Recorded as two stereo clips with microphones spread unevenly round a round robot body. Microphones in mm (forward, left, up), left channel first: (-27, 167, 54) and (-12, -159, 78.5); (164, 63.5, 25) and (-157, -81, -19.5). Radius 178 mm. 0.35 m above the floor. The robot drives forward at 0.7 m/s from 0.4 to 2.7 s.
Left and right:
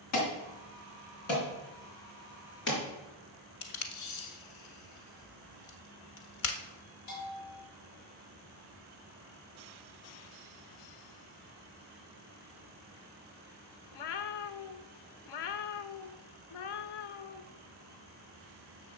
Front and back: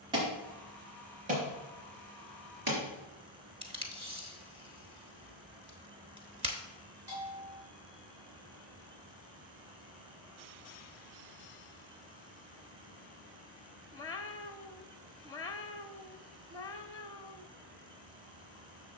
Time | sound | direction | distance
0.1 | an alarm | 125° left | 2.5 m
3.6 | tape being pulled | 130° left | 1.1 m
7.1 | a bell | 125° left | 3.5 m
13.9 | a cat meowing | 100° left | 0.5 m